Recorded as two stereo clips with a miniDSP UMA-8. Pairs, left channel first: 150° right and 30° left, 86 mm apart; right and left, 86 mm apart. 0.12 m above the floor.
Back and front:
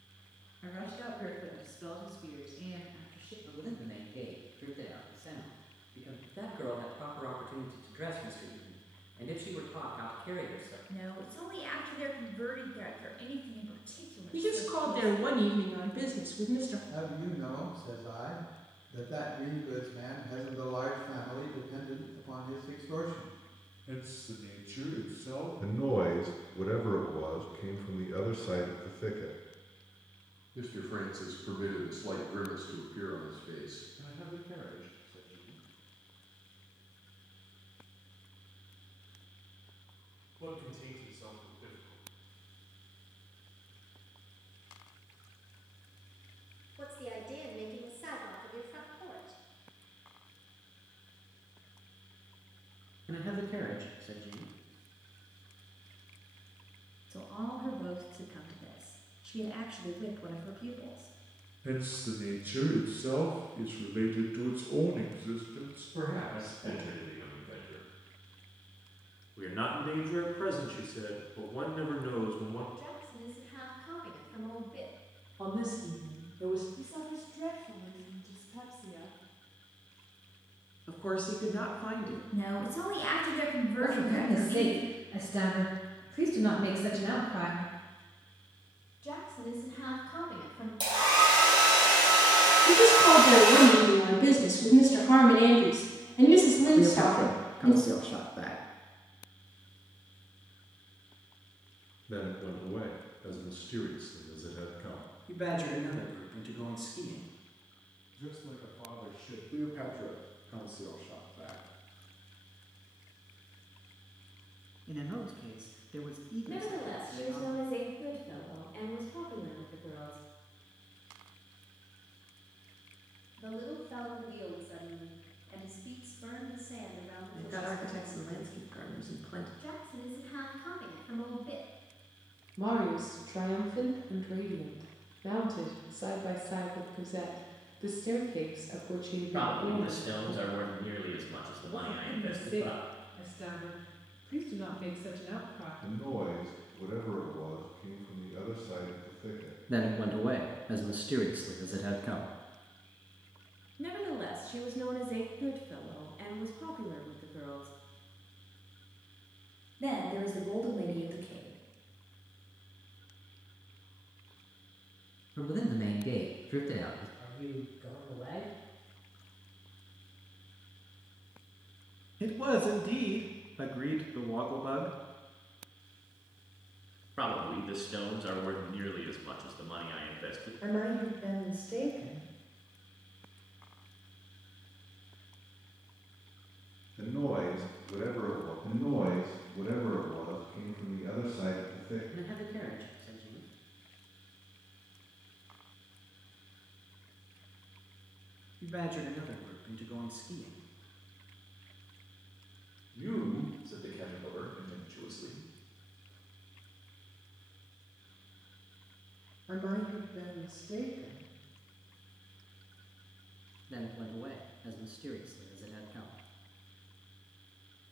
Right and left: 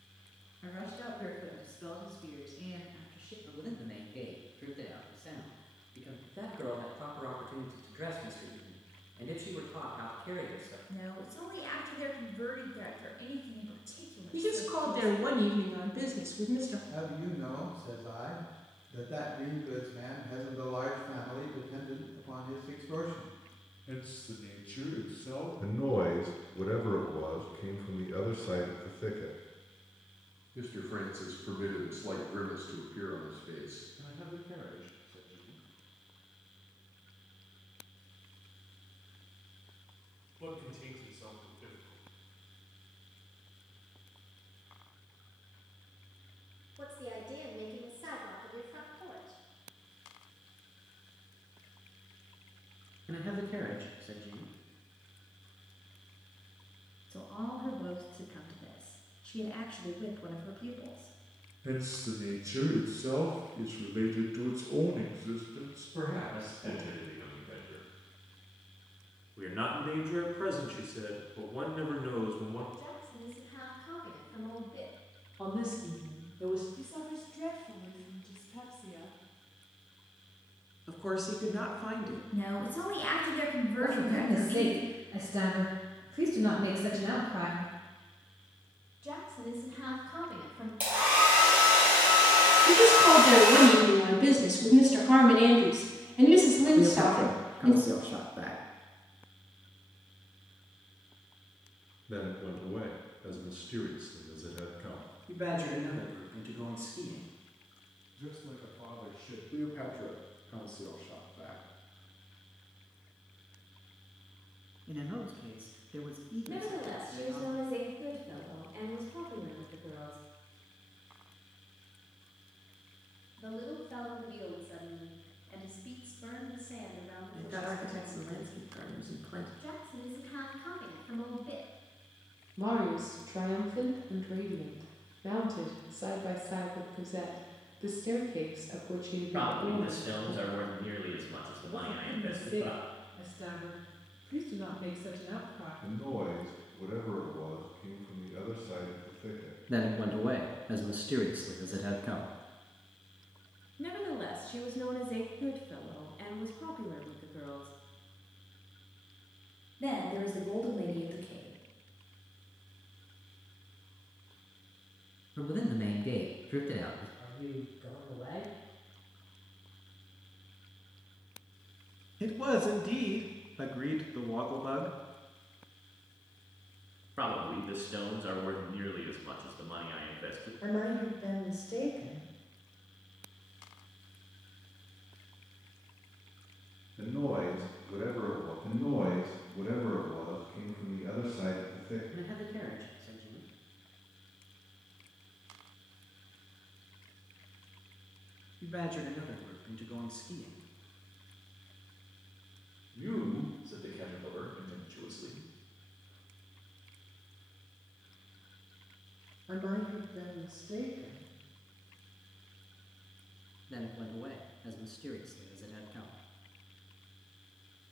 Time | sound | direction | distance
0.6 | a woman speaking | 110° right | 1.5 m
3.5 | a man speaking | 10° right | 2 m
6.3 | a man speaking | 70° left | 1.9 m
10.9 | a woman speaking | 85° right | 1.3 m
14.3 | a woman speaking | 70° left | 1.4 m
16.9 | a man speaking | 30° left | 3 m
23.9 | a man speaking | 20° right | 2 m
25.6 | a man speaking | 90° right | 1.3 m
30.6 | a man speaking | 40° left | 2.5 m
34.0 | a man speaking | 60° left | 2.5 m
40.4 | a man speaking | 5° left | 3.5 m
46.8 | a woman speaking | 115° left | 2.5 m
53.1 | a man speaking | 45° left | 1.7 m
57.1 | a woman speaking | 35° right | 1.3 m
61.6 | a man speaking | 80° left | 1.8 m
65.9 | a man speaking | 10° left | 3.5 m
69.4 | a man speaking | 155° left | 1.5 m
72.8 | a woman speaking | 50° right | 3 m
75.4 | a woman speaking | 15° left | 3 m
76.8 | a woman speaking | 10° right | 2.5 m
80.9 | a woman speaking | 175° left | 1.1 m
82.3 | a woman speaking | 130° right | 1.5 m
83.8 | a woman speaking | 70° left | 2.5 m
89.0 | a woman speaking | 150° left | 3 m
90.8 | a hair dryer | 25° left | 3 m
92.7 | a woman speaking | 160° left | 2.5 m
96.8 | a man speaking | 135° left | 1.2 m
102.1 | a man speaking | 155° left | 1.8 m
105.3 | a man speaking | 120° left | 2 m
108.2 | a man speaking | 125° left | 3.5 m
109.5 | a man speaking | 25° right | 2 m
114.9 | a man speaking | 85° left | 1.1 m
116.5 | a woman speaking | 145° left | 2.5 m
123.4 | a woman speaking | 15° right | 2.5 m
127.3 | a woman speaking | 145° left | 1.5 m
129.6 | a woman speaking | 115° right | 1.7 m
132.6 | a woman speaking | 55° left | 2 m
139.3 | a man speaking | 40° left | 2.5 m
141.7 | a woman speaking | 100° left | 3 m
145.8 | a man speaking | 25° left | 2.5 m
149.7 | a man speaking | 60° left | 1.1 m
153.8 | a woman speaking | 30° right | 1.5 m
159.8 | a woman speaking | 25° right | 2.5 m
165.4 | a man speaking | 135° right | 1.4 m
167.2 | a man speaking | 50° right | 2.5 m
172.2 | a man speaking | 30° left | 1.1 m
177.2 | a man speaking | 110° left | 1.4 m
180.6 | a woman speaking | 40° right | 2.5 m
187.0 | a man speaking | 120° left | 2 m
188.6 | a man speaking | 5° left | 2.5 m
192.1 | a man speaking | 75° left | 1.9 m
198.6 | a man speaking | 25° right | 1.3 m
202.9 | a man speaking | 75° left | 3.5 m
209.5 | a woman speaking | 65° left | 2.5 m
213.7 | a man speaking | 15° right | 1.1 m